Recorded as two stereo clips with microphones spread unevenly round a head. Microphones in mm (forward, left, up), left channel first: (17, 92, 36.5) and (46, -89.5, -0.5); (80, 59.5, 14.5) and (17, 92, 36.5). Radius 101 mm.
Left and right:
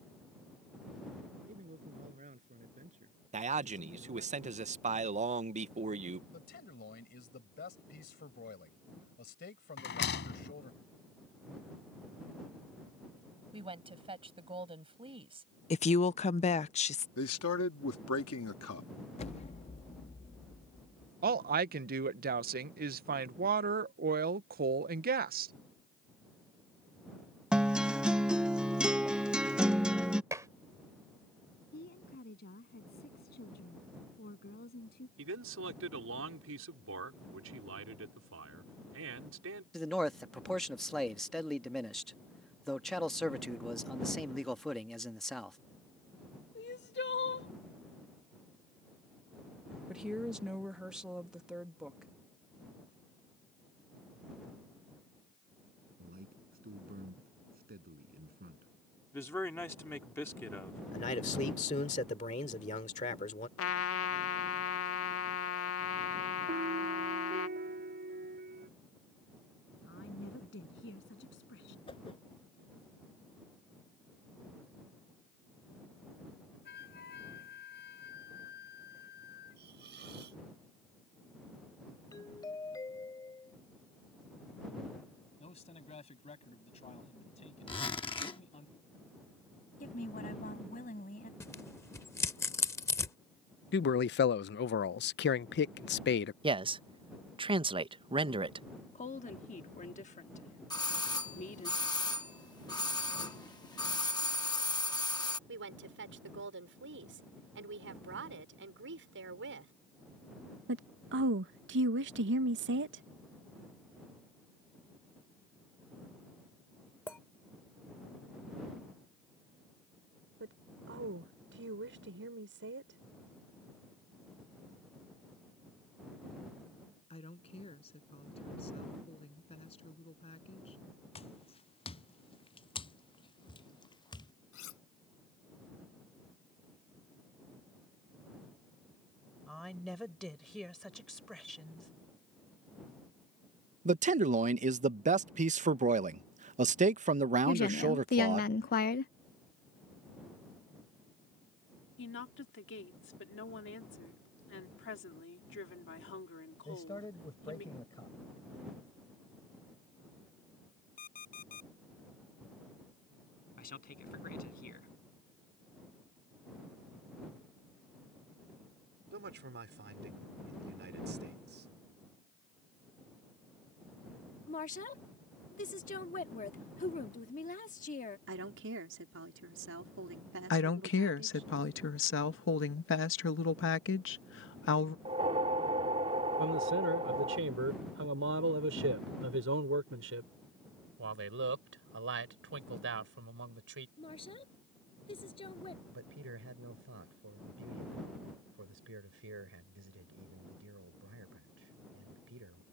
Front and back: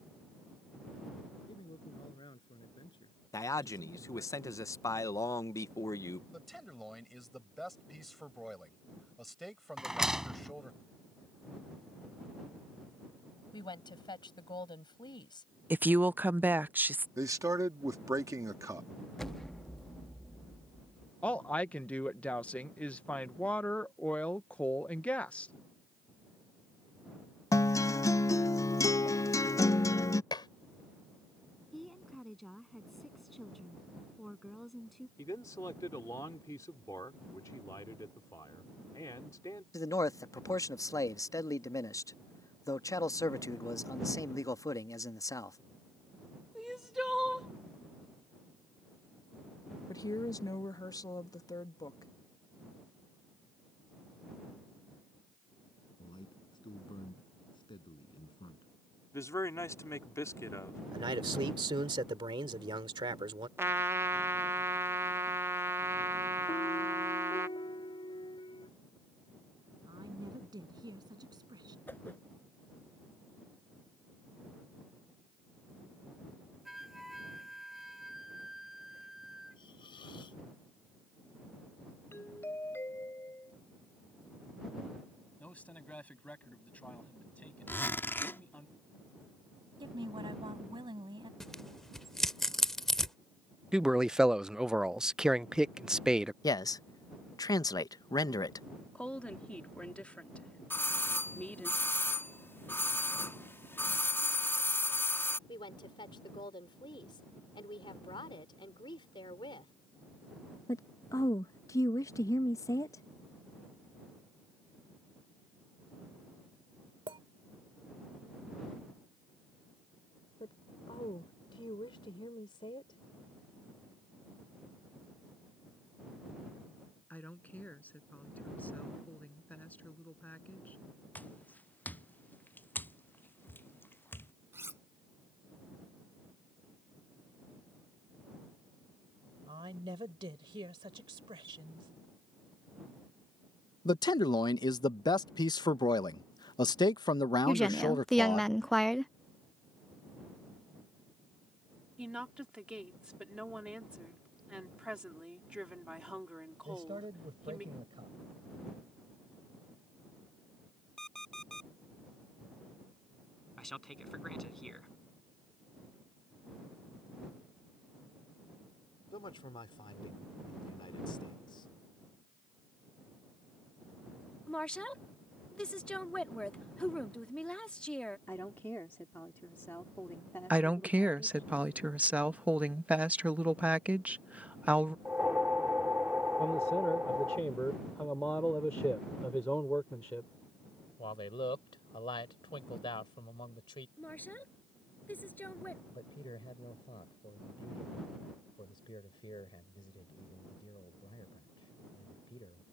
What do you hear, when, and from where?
1.5 s a man speaking: 30° right
3.3 s a man speaking: 45° right
6.3 s a man speaking: 65° left
9.8 s a rattle: 70° left
13.5 s a woman speaking: 20° right
15.7 s a woman speaking: 80° left
17.2 s a man speaking: 110° left
19.2 s an explosion: 75° left
21.2 s a woman speaking: 90° right
27.5 s a guitar: straight ahead
30.3 s dishes clattering: 5° right
31.7 s a woman speaking: 60° left
35.2 s a man speaking: 95° right
39.7 s a man speaking: 10° left
46.5 s crying: 70° left
49.9 s a woman speaking: 5° left
56.0 s a man speaking: 40° right
59.1 s a man speaking: 20° left
60.9 s a man speaking: 155° left
63.6 s a trumpet: 90° left
66.5 s a piano: 45° right
69.8 s a woman speaking: 135° left
71.9 s a whoosh: 35° left
76.7 s a flute: 70° left
79.6 s a hiss: 45° right
82.1 s a doorbell: 30° left
85.4 s a man speaking: 45° left
87.7 s a zipper: 35° left
89.8 s a woman speaking: 155° left
91.4 s tearing paper: 95° left
93.7 s a man speaking: 65° left
96.4 s a man speaking: 25° right
99.0 s a woman speaking: 45° left
100.7 s a doorbell: 30° left
105.5 s a woman speaking: 60° right
110.7 s a woman speaking: 75° right
117.1 s a clink: straight behind
120.4 s a woman speaking: 60° right
127.1 s a woman speaking: 40° left
131.2 s footsteps: 40° left; by 134.3 s 30° left
134.5 s cutlery clinking: 100° left
139.5 s a woman speaking: 175° right
143.8 s a man speaking: 35° right
147.5 s a woman speaking: 55° left
152.0 s a woman speaking: 75° left
156.7 s a man speaking: 170° left
161.0 s an alarm clock: 55° left
163.6 s a man speaking: 60° left
169.1 s a man speaking: 50° right
174.5 s a woman speaking: 50° left
178.3 s a woman speaking: 105° right
180.5 s a woman speaking: 80° left
185.1 s a whoosh: 150° right
186.4 s a man speaking: 110° right
191.0 s a man speaking: 60° right
194.0 s a woman speaking: 40° left
195.9 s a man speaking: 70° right